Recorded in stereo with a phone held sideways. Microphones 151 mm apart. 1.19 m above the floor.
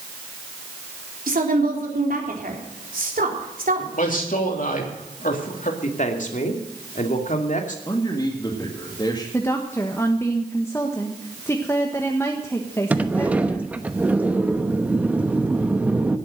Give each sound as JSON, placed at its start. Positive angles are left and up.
{"t": 1.3, "sound": "a woman speaking", "side_deg": -70, "distance_m": 3.5}
{"t": 3.9, "sound": "a man speaking", "side_deg": 65, "distance_m": 3.0}
{"t": 5.8, "sound": "a man speaking", "side_deg": 55, "distance_m": 2.5}
{"t": 7.9, "sound": "a man speaking", "side_deg": 25, "distance_m": 2.0}
{"t": 9.3, "sound": "a woman speaking", "side_deg": 15, "distance_m": 1.3}
{"t": 12.9, "sound": "a sliding door", "side_deg": -10, "distance_m": 0.8}